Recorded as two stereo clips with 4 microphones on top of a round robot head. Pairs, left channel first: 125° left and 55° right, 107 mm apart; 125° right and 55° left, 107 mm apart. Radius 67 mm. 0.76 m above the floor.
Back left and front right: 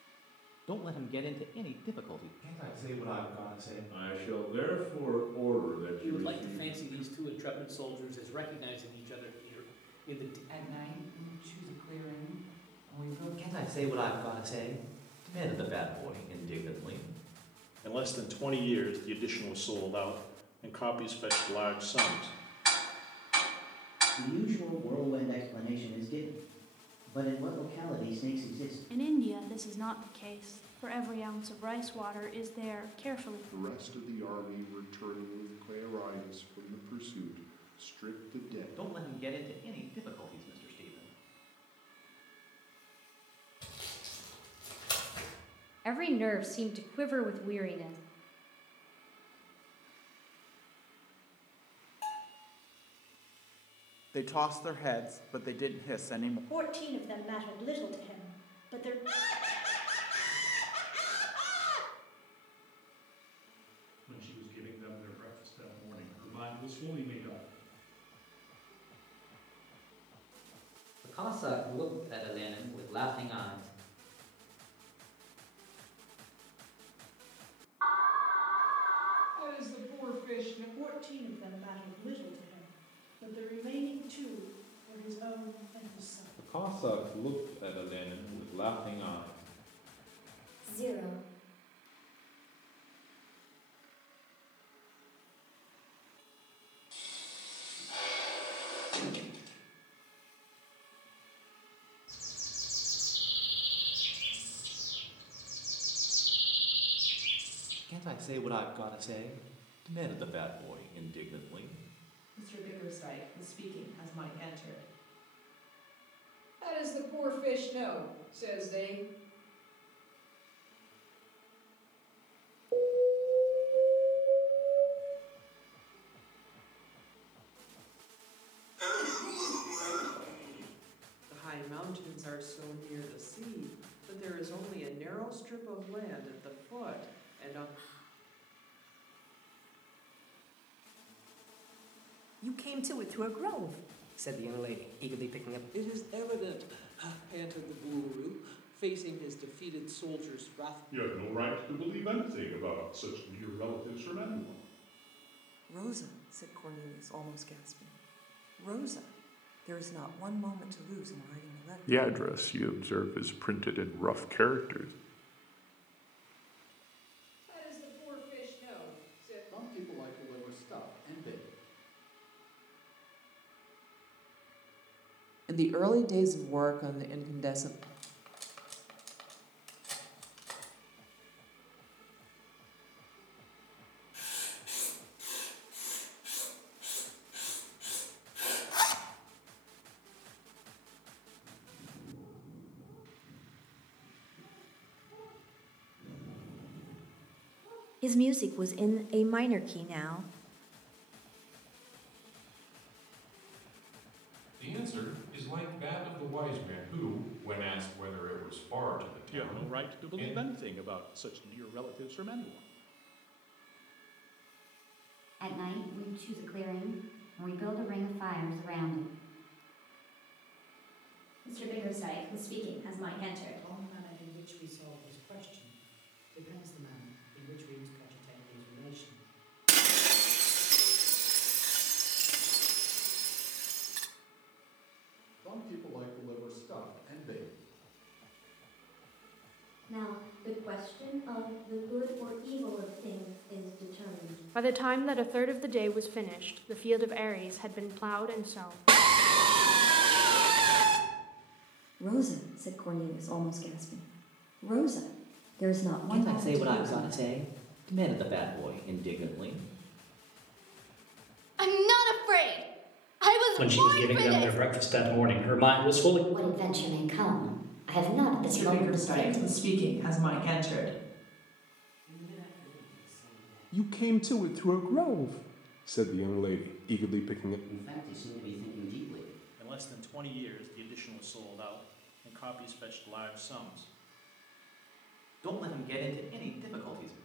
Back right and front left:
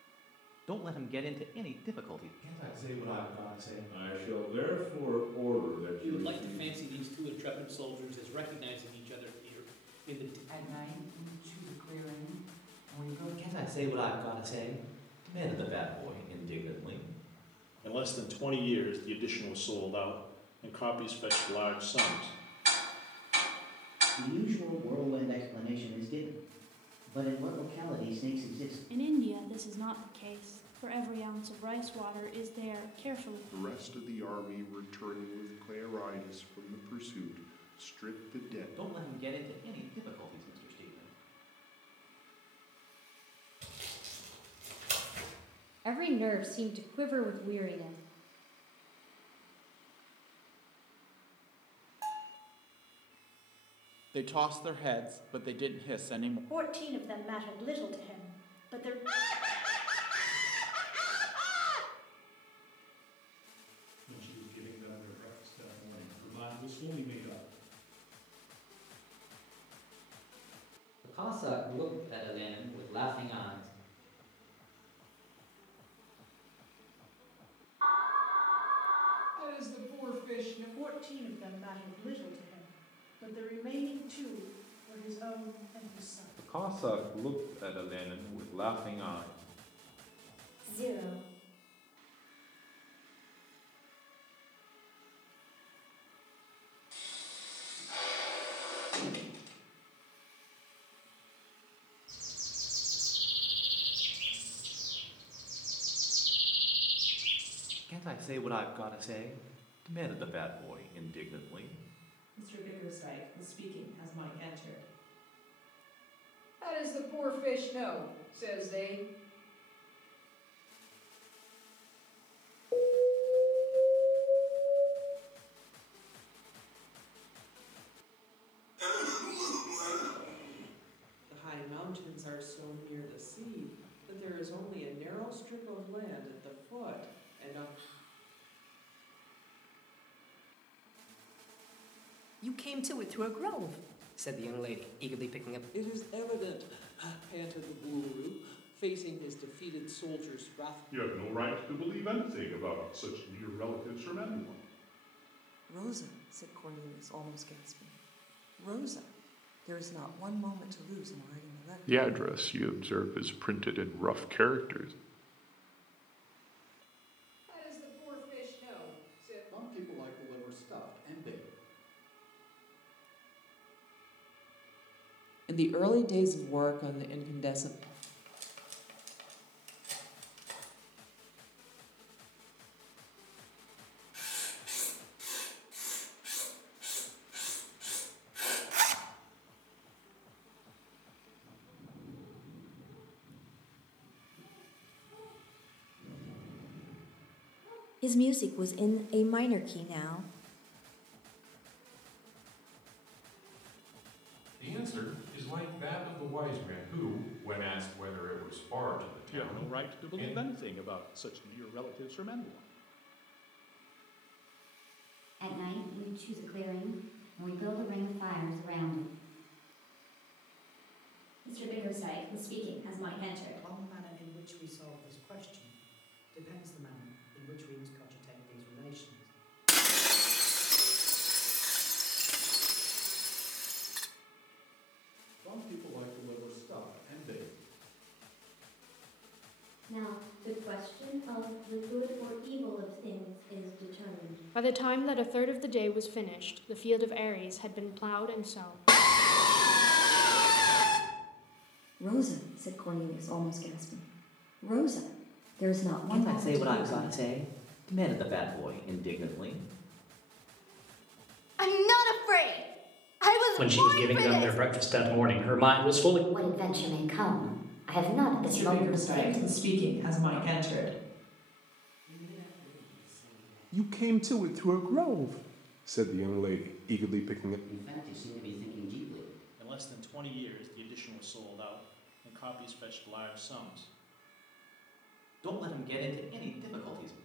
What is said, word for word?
Don't let him get into any difficulty. Can't I say what I've got to say? I shall therefore order that you... We would like to fancy these two intrepid soldiers as recognizing each other here. In the At night, we choose a clearing, and we go... Can't I say what I've got to say? Demanded the fat boy indignantly. In less than twenty years, the edition was sold out, and copies fetched large sums. The usual whirlwind explanation is given. But in what locality snakes exist? In India, this is not the case. For every ounce of rice water is there, carefully. The rest of the army, returning with Clearidas from the pursuit, stripped the dead. Don't let him get into any difficulties, Mister Stephen. Every nerve seemed to quiver with weariness. They tossed their heads, but they didn't hiss anymore. Fourteen of them mattered little to him, but their... When she was giving them their breakfast that morning, her mind was fully made up. The Cossack looked at Elenin with laughing eyes. That is the poor fish. Fourteen of them mattered little to him, but the remaining two were his own and his son. The Cossack looked at Elenin with laughing eyes. Zero. Can't I say what I've got to say? Demanded the fat boy indignantly. Mister Bickersdyke is speaking as Mike entered. That is the poor fish know, says they. The high mountains are so near the sea, but there is only a narrow strip of land at the foot, and a... You came to it through a grove, said the young lady, eagerly picking up. It is evident, panted the Boolooroo, facing his defeated soldiers wrathfully. You have no right to believe anything about such near relatives from anyone. Rosa, said Cornelius, almost gasping. Rosa, there is not one moment to lose in writing the letter. The address, you observe, is printed in rough characters. That is the poor fish know, said. Some people like to deliver stuff and big. In the early days of work on the incandescent His music was in a minor key now. The answer is like that of the wise man who, when asked whether it was far to the town... You have no right to believe anything about such near relatives from anyone. At night, we choose a clearing, and we build a ring of fires around it. Mister Bickersdyke was speaking as Mike entered. On the manner in which we solve this question depends the manner in which we cogitate these relations. Some people like to deliver stuff and big. Now, the question of the good or evil of things is determined. By the time that a third of the day was finished, the field of Ares had been plowed and sown. Rosa, said Cornelius, almost gasping. Rosa, there is not one... Can't I say what I was going to say? Demanded the bad boy indignantly. I'm not afraid! I was when born for this! When she was giving them their breakfast that morning, her mind was fully... What adventure may come? I have not at this moment... Mister Bickersdyke was speaking as Mike entered. You came to it through a grove, said the young lady, eagerly picking up... In fact, you seem to be thinking deeply. In less than twenty years, the edition was sold out, and copies fetched large sums. Don't let him get into any difficulties.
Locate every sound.
0.7 s a man speaking: 140° left, 0.6 m
2.4 s a man speaking: 45° left, 4 m
3.9 s a man speaking: 85° left, 6 m
6.0 s a man speaking: 70° left, 1.8 m
10.5 s a woman speaking: 10° right, 3.5 m
13.4 s a man speaking: 30° left, 3 m
17.8 s a man speaking: 175° right, 1.2 m
21.3 s ticking: 40° left, 6.5 m
24.2 s a man speaking: 80° left, 1.8 m
28.9 s a woman speaking: 40° left, 1.0 m
33.5 s a man speaking: 35° right, 1.3 m
38.8 s a man speaking: 45° left, 1.4 m
43.6 s sawing: 75° left, 2.5 m
45.9 s a woman speaking: 40° left, 0.7 m
52.0 s a bell: 115° left, 1.3 m
54.1 s a woman speaking: 70° left, 0.6 m
56.5 s a woman speaking: 130° left, 2.5 m
59.0 s laughter: 155° left, 2.5 m
64.1 s a man speaking: 25° left, 6.5 m
71.0 s a man speaking: 30° left, 2.5 m
77.8 s an alarm: 20° left, 5.5 m
79.3 s a woman speaking: 25° left, 4 m
80.8 s a woman speaking: 30° right, 2 m
86.4 s a man speaking: 135° left, 1.0 m
90.6 s a woman speaking: 100° left, 3 m
96.9 s a pop: 170° left, 3 m
102.1 s a bird: 60° left, 5.5 m
107.9 s a man speaking: 20° right, 1.1 m
112.4 s a woman speaking: 45° left, 5 m
116.6 s a woman speaking: 20° right, 3.5 m
122.7 s an alarm: 25° right, 2 m
128.8 s a cough: 40° left, 4 m
131.3 s a woman speaking: 30° left, 2.5 m
137.8 s whispering: 55° left, 2.5 m
142.4 s a man speaking: 25° right, 1.0 m
145.7 s a woman speaking: 90° right, 1.1 m
150.9 s a man speaking: 20° right, 2 m
155.7 s a woman speaking: 5° left, 1.0 m
161.9 s a man speaking: 115° left, 0.6 m
167.5 s a woman speaking: 120° left, 3.5 m
169.5 s a man speaking: 85° left, 2.5 m
175.5 s a woman speaking: 110° right, 0.8 m
177.8 s cutlery clinking: 40° left, 1.7 m
184.1 s writing: 150° left, 2.5 m
188.7 s a zipper: 70° left, 0.6 m
191.4 s a bird: 85° left, 4.5 m
198.0 s a woman speaking: 130° right, 0.6 m
204.6 s a man speaking: 5° right, 3.5 m
209.3 s a man speaking: 90° right, 0.6 m
215.4 s a woman speaking: 25° left, 6 m
221.4 s a woman speaking: 25° left, 5 m
223.6 s a man speaking: 35° right, 3.5 m
229.7 s dishes clattering: 35° right, 0.6 m
235.4 s a man speaking: 70° left, 3.5 m
239.9 s a woman speaking: 25° left, 4 m
244.6 s a woman speaking: 130° right, 0.7 m
248.9 s a scream: 85° right, 1.4 m
252.0 s a woman speaking: straight behind, 1.1 m
256.1 s a man speaking: 60° right, 1.3 m
261.6 s a shout: 75° right, 0.9 m
263.6 s a man speaking: 135° left, 2 m
266.3 s a woman speaking: 25° right, 2.5 m
268.4 s a woman speaking: 85° left, 6.5 m
272.1 s a man speaking: 45° left, 6.5 m
273.7 s a man speaking: 100° left, 0.5 m
277.7 s a man speaking: 60° left, 6.5 m
279.6 s a man speaking: 10° left, 1.6 m
285.4 s a man speaking: 15° left, 2.5 m